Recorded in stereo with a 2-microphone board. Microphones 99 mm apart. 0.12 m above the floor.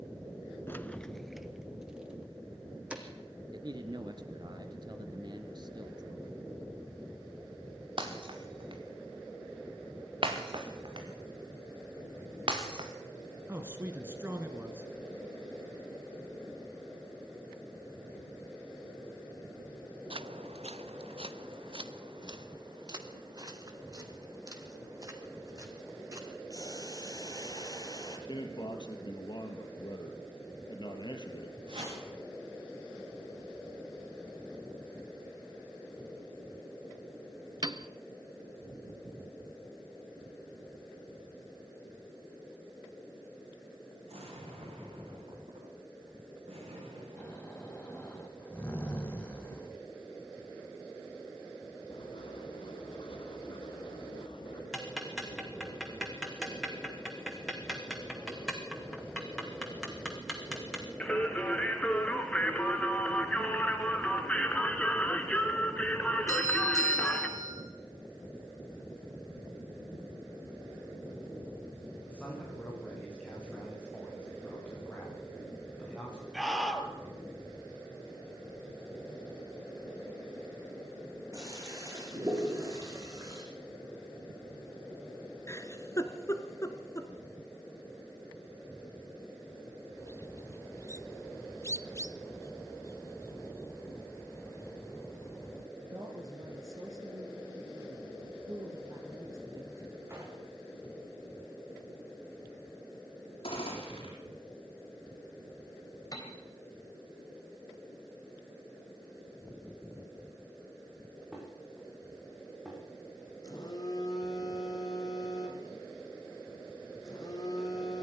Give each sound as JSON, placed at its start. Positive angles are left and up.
{"t": 0.7, "sound": "keys jangling", "side_deg": 25, "distance_m": 0.7}
{"t": 3.5, "sound": "a man speaking", "side_deg": -45, "distance_m": 1.8}
{"t": 8.0, "sound": "breaking glass", "side_deg": -60, "distance_m": 3.5}
{"t": 13.5, "sound": "a man speaking", "side_deg": -25, "distance_m": 1.5}
{"t": 20.1, "sound": "footsteps", "side_deg": -60, "distance_m": 0.9}
{"t": 26.5, "sound": "boiling", "side_deg": 40, "distance_m": 3.0}
{"t": 28.3, "sound": "a man speaking", "side_deg": 50, "distance_m": 3.5}
{"t": 31.7, "sound": "a whoosh", "side_deg": -55, "distance_m": 10.0}
{"t": 37.6, "sound": "a piano", "side_deg": -45, "distance_m": 0.6}
{"t": 44.1, "sound": "an explosion", "side_deg": -75, "distance_m": 6.0}
{"t": 47.2, "sound": "snoring", "side_deg": 20, "distance_m": 4.0}
{"t": 51.9, "sound": "writing", "side_deg": 50, "distance_m": 3.0}
{"t": 54.7, "sound": "ticking", "side_deg": 0, "distance_m": 3.5}
{"t": 61.0, "sound": "singing", "side_deg": 15, "distance_m": 1.8}
{"t": 66.3, "sound": "a doorbell", "side_deg": -30, "distance_m": 3.0}
{"t": 72.1, "sound": "a man speaking", "side_deg": 10, "distance_m": 9.0}
{"t": 76.3, "sound": "a scream", "side_deg": 0, "distance_m": 2.5}
{"t": 81.3, "sound": "a toilet flushing", "side_deg": -30, "distance_m": 5.5}
{"t": 85.5, "sound": "a giggle", "side_deg": 30, "distance_m": 1.6}
{"t": 90.0, "sound": "a bird", "side_deg": 30, "distance_m": 0.6}
{"t": 95.8, "sound": "a woman speaking", "side_deg": -35, "distance_m": 2.5}
{"t": 100.1, "sound": "a gunshot", "side_deg": -25, "distance_m": 6.0}
{"t": 103.4, "sound": "a gunshot", "side_deg": 70, "distance_m": 6.5}
{"t": 106.1, "sound": "a piano", "side_deg": 40, "distance_m": 3.5}
{"t": 111.3, "sound": "dishes clattering", "side_deg": 0, "distance_m": 8.5}
{"t": 113.4, "sound": "a phone buzzing", "side_deg": 40, "distance_m": 4.0}